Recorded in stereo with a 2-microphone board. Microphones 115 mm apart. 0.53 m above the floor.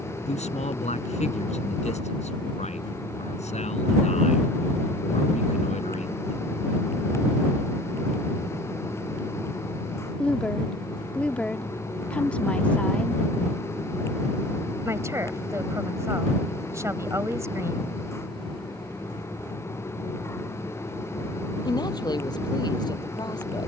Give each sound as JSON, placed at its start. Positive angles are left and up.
{"t": 0.3, "sound": "a man speaking", "side_deg": 80}
{"t": 10.2, "sound": "a woman speaking", "side_deg": 10}
{"t": 14.8, "sound": "a woman speaking", "side_deg": -25}
{"t": 21.6, "sound": "a woman speaking", "side_deg": 35}